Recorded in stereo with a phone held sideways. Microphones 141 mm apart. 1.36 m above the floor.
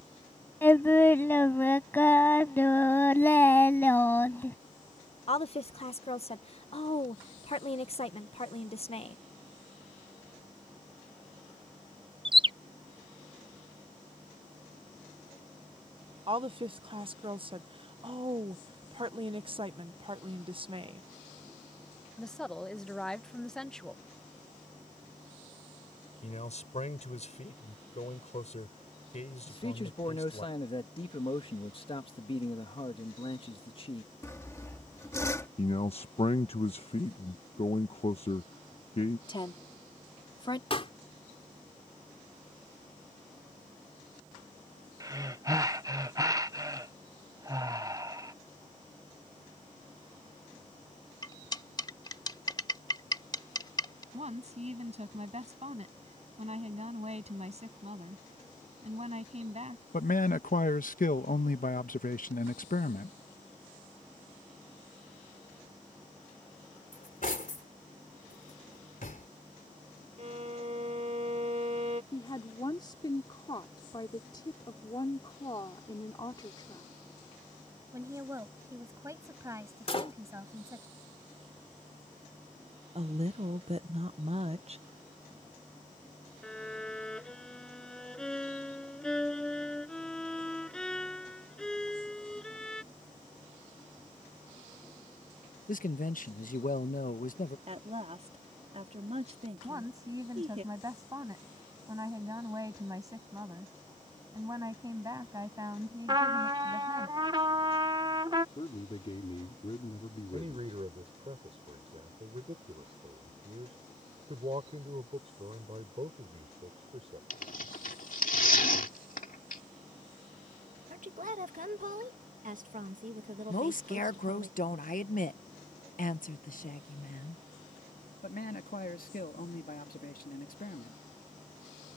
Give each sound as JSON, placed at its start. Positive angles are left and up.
{"t": 0.6, "sound": "singing", "side_deg": 15}
{"t": 5.3, "sound": "a woman speaking", "side_deg": 45}
{"t": 12.2, "sound": "a bird", "side_deg": -35}
{"t": 16.3, "sound": "a woman speaking", "side_deg": -40}
{"t": 22.2, "sound": "a woman speaking", "side_deg": 5}
{"t": 26.2, "sound": "a man speaking", "side_deg": 55}
{"t": 29.5, "sound": "a man speaking", "side_deg": 40}
{"t": 34.2, "sound": "sawing", "side_deg": 20}
{"t": 35.6, "sound": "a man speaking", "side_deg": 45}
{"t": 39.3, "sound": "a woman speaking", "side_deg": 35}
{"t": 40.7, "sound": "a pop", "side_deg": 40}
{"t": 45.0, "sound": "breathing", "side_deg": -25}
{"t": 51.2, "sound": "cutlery clinking", "side_deg": 30}
{"t": 54.1, "sound": "a woman speaking", "side_deg": -50}
{"t": 59.9, "sound": "a man speaking", "side_deg": 75}
{"t": 66.9, "sound": "cutlery clinking", "side_deg": 70}
{"t": 70.2, "sound": "a violin", "side_deg": -55}
{"t": 72.1, "sound": "a woman speaking", "side_deg": 30}
{"t": 77.9, "sound": "a woman speaking", "side_deg": -20}
{"t": 79.9, "sound": "a door slam", "side_deg": 45}
{"t": 83.0, "sound": "a woman speaking", "side_deg": -45}
{"t": 86.4, "sound": "a violin", "side_deg": 5}
{"t": 95.7, "sound": "a man speaking", "side_deg": 75}
{"t": 97.7, "sound": "a woman speaking", "side_deg": -50}
{"t": 99.6, "sound": "a woman speaking", "side_deg": -25}
{"t": 106.1, "sound": "a trumpet", "side_deg": -35}
{"t": 108.5, "sound": "a man speaking", "side_deg": 40}
{"t": 110.3, "sound": "a man speaking", "side_deg": -45}
{"t": 117.3, "sound": "tearing paper", "side_deg": 75}
{"t": 120.9, "sound": "a woman speaking", "side_deg": -70}
{"t": 123.5, "sound": "a woman speaking", "side_deg": 70}
{"t": 128.2, "sound": "a man speaking", "side_deg": 85}